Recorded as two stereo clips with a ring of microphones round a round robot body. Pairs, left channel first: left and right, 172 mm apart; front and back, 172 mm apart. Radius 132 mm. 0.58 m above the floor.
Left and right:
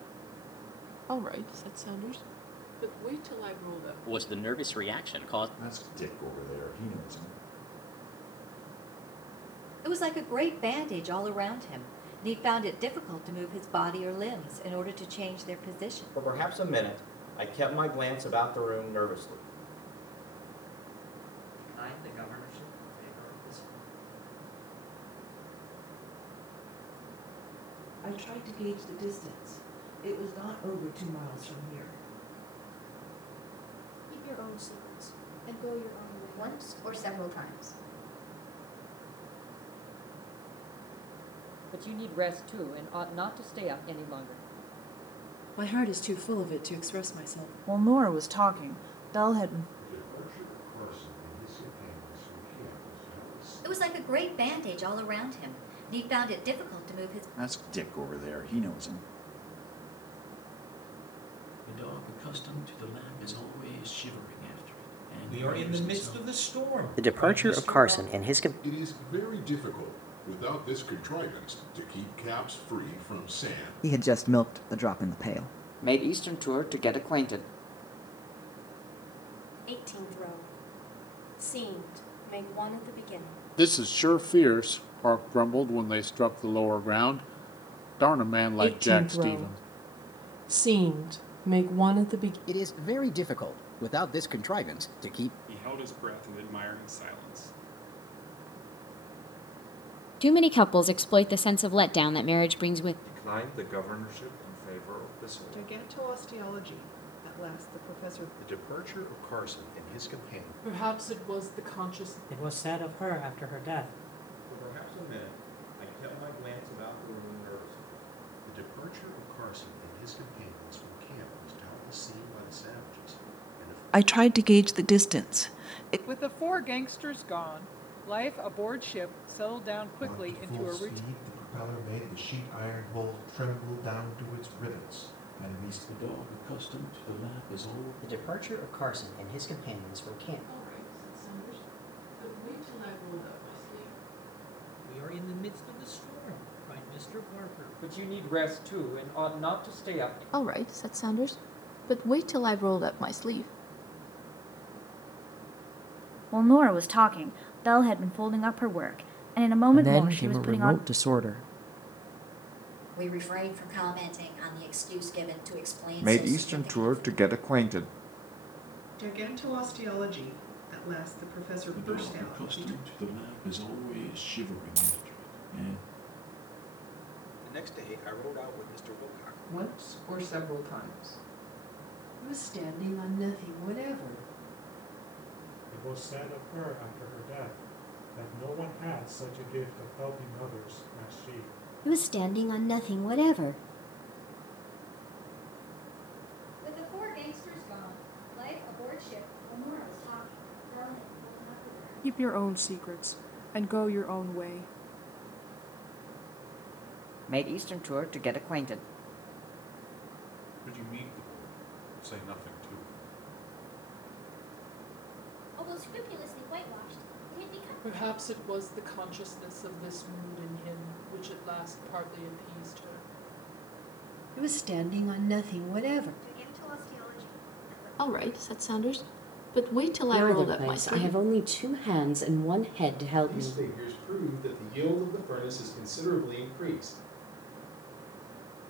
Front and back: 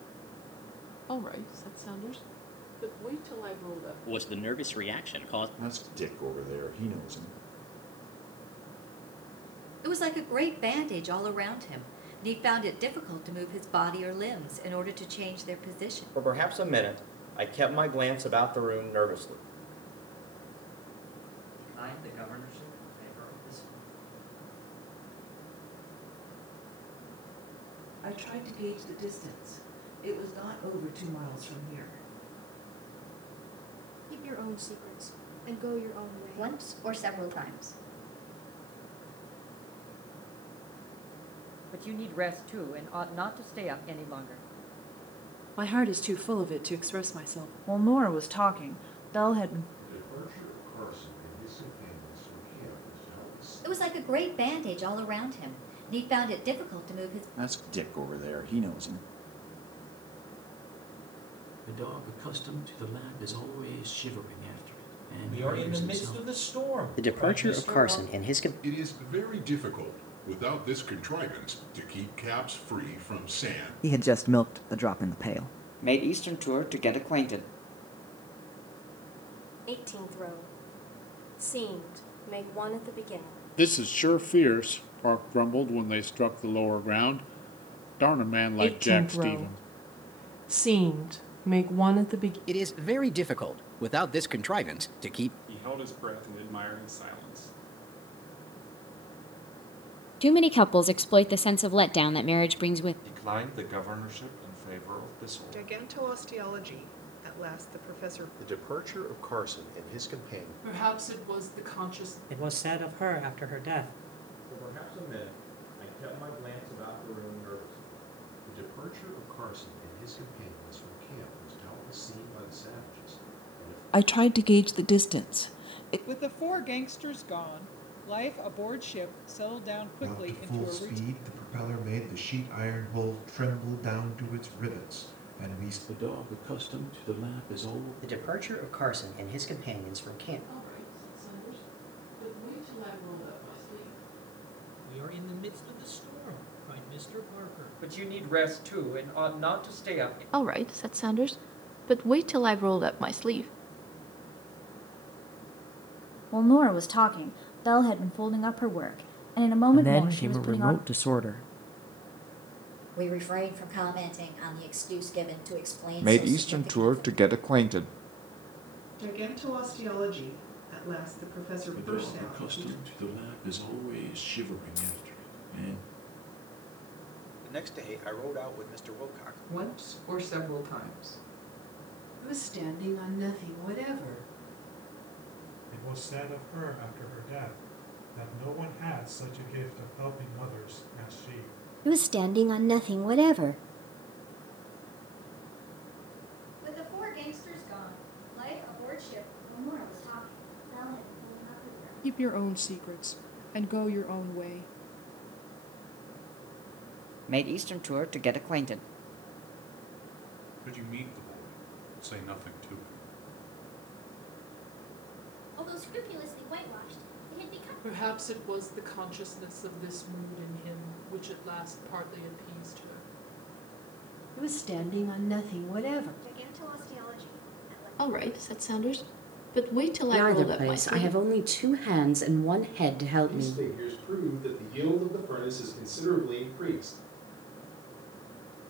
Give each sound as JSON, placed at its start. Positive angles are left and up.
{"t": 1.1, "sound": "a woman speaking", "azimuth_deg": -25, "distance_m": 0.8}
{"t": 4.1, "sound": "a man speaking", "azimuth_deg": 30, "distance_m": 1.1}
{"t": 5.6, "sound": "a man speaking", "azimuth_deg": 135, "distance_m": 2.0}
{"t": 9.8, "sound": "a woman speaking", "azimuth_deg": -165, "distance_m": 1.8}
{"t": 16.1, "sound": "a man speaking", "azimuth_deg": 145, "distance_m": 3.0}
{"t": 21.6, "sound": "a man speaking", "azimuth_deg": -140, "distance_m": 8.5}
{"t": 28.0, "sound": "a woman speaking", "azimuth_deg": 180, "distance_m": 3.5}
{"t": 34.1, "sound": "a woman speaking", "azimuth_deg": 145, "distance_m": 2.0}
{"t": 36.4, "sound": "a woman speaking", "azimuth_deg": 145, "distance_m": 5.0}
{"t": 41.7, "sound": "a woman speaking", "azimuth_deg": -110, "distance_m": 1.2}
{"t": 45.6, "sound": "a woman speaking", "azimuth_deg": 100, "distance_m": 1.7}
{"t": 47.7, "sound": "a woman speaking", "azimuth_deg": -70, "distance_m": 1.0}
{"t": 49.8, "sound": "a man speaking", "azimuth_deg": -150, "distance_m": 8.0}
{"t": 53.6, "sound": "a woman speaking", "azimuth_deg": -125, "distance_m": 2.5}
{"t": 57.4, "sound": "a man speaking", "azimuth_deg": 180, "distance_m": 1.4}
{"t": 61.7, "sound": "a man speaking", "azimuth_deg": 120, "distance_m": 6.0}
{"t": 65.3, "sound": "a man speaking", "azimuth_deg": -115, "distance_m": 3.5}
{"t": 67.0, "sound": "a man speaking", "azimuth_deg": -15, "distance_m": 0.9}
{"t": 68.6, "sound": "a man speaking", "azimuth_deg": 155, "distance_m": 5.0}
{"t": 73.8, "sound": "a man speaking", "azimuth_deg": 50, "distance_m": 0.6}
{"t": 75.8, "sound": "a man speaking", "azimuth_deg": 35, "distance_m": 1.3}
{"t": 79.7, "sound": "a woman speaking", "azimuth_deg": 75, "distance_m": 3.0}
{"t": 83.6, "sound": "a man speaking", "azimuth_deg": 30, "distance_m": 0.9}
{"t": 88.6, "sound": "a woman speaking", "azimuth_deg": -105, "distance_m": 1.0}
{"t": 92.5, "sound": "a man speaking", "azimuth_deg": 85, "distance_m": 0.6}
{"t": 95.5, "sound": "a man speaking", "azimuth_deg": -125, "distance_m": 2.0}
{"t": 100.2, "sound": "a woman speaking", "azimuth_deg": 45, "distance_m": 0.7}
{"t": 103.0, "sound": "a man speaking", "azimuth_deg": 130, "distance_m": 4.0}
{"t": 105.5, "sound": "a woman speaking", "azimuth_deg": 155, "distance_m": 1.9}
{"t": 108.4, "sound": "a man speaking", "azimuth_deg": 115, "distance_m": 2.0}
{"t": 110.6, "sound": "a woman speaking", "azimuth_deg": 180, "distance_m": 5.0}
{"t": 112.3, "sound": "a man speaking", "azimuth_deg": 170, "distance_m": 1.8}
{"t": 114.5, "sound": "a man speaking", "azimuth_deg": -105, "distance_m": 4.0}
{"t": 118.5, "sound": "a man speaking", "azimuth_deg": -110, "distance_m": 4.5}
{"t": 123.9, "sound": "a woman speaking", "azimuth_deg": -5, "distance_m": 0.6}
{"t": 126.1, "sound": "a woman speaking", "azimuth_deg": 15, "distance_m": 1.0}
{"t": 130.0, "sound": "a man speaking", "azimuth_deg": 155, "distance_m": 7.0}
{"t": 135.9, "sound": "a man speaking", "azimuth_deg": 130, "distance_m": 2.5}
{"t": 138.0, "sound": "a man speaking", "azimuth_deg": 160, "distance_m": 3.0}
{"t": 140.5, "sound": "a woman speaking", "azimuth_deg": -125, "distance_m": 10.0}
{"t": 144.8, "sound": "a man speaking", "azimuth_deg": 125, "distance_m": 8.5}
{"t": 147.8, "sound": "a woman speaking", "azimuth_deg": 160, "distance_m": 4.0}
{"t": 150.3, "sound": "a woman speaking", "azimuth_deg": 110, "distance_m": 0.7}
{"t": 156.3, "sound": "a woman speaking", "azimuth_deg": -20, "distance_m": 0.9}
{"t": 159.7, "sound": "a man speaking", "azimuth_deg": -55, "distance_m": 0.6}
{"t": 163.0, "sound": "a woman speaking", "azimuth_deg": -130, "distance_m": 3.0}
{"t": 166.0, "sound": "a man speaking", "azimuth_deg": -150, "distance_m": 0.7}
{"t": 169.0, "sound": "a woman speaking", "azimuth_deg": -115, "distance_m": 6.5}
{"t": 171.8, "sound": "a man speaking", "azimuth_deg": -175, "distance_m": 9.0}
{"t": 174.8, "sound": "a dropped coin", "azimuth_deg": -35, "distance_m": 0.5}
{"t": 177.4, "sound": "a man speaking", "azimuth_deg": 90, "distance_m": 3.0}
{"t": 179.5, "sound": "a woman speaking", "azimuth_deg": -170, "distance_m": 6.0}
{"t": 182.2, "sound": "a woman speaking", "azimuth_deg": -165, "distance_m": 8.5}
{"t": 185.7, "sound": "a man speaking", "azimuth_deg": -175, "distance_m": 7.5}
{"t": 191.8, "sound": "a woman speaking", "azimuth_deg": 135, "distance_m": 1.0}
{"t": 196.6, "sound": "a woman speaking", "azimuth_deg": -175, "distance_m": 9.0}
{"t": 199.4, "sound": "a woman speaking", "azimuth_deg": -130, "distance_m": 5.5}
{"t": 202.0, "sound": "a woman speaking", "azimuth_deg": 15, "distance_m": 0.9}
{"t": 207.3, "sound": "a man speaking", "azimuth_deg": -165, "distance_m": 0.8}
{"t": 210.7, "sound": "a man speaking", "azimuth_deg": 170, "distance_m": 3.5}
{"t": 215.6, "sound": "a woman speaking", "azimuth_deg": -155, "distance_m": 4.0}
{"t": 217.8, "sound": "a woman speaking", "azimuth_deg": -145, "distance_m": 2.5}
{"t": 224.4, "sound": "a woman speaking", "azimuth_deg": -75, "distance_m": 1.5}
{"t": 226.2, "sound": "a woman speaking", "azimuth_deg": 120, "distance_m": 6.0}
{"t": 228.0, "sound": "a woman speaking", "azimuth_deg": 40, "distance_m": 2.5}
{"t": 230.1, "sound": "a woman speaking", "azimuth_deg": -150, "distance_m": 1.4}
{"t": 233.3, "sound": "a man speaking", "azimuth_deg": -130, "distance_m": 4.0}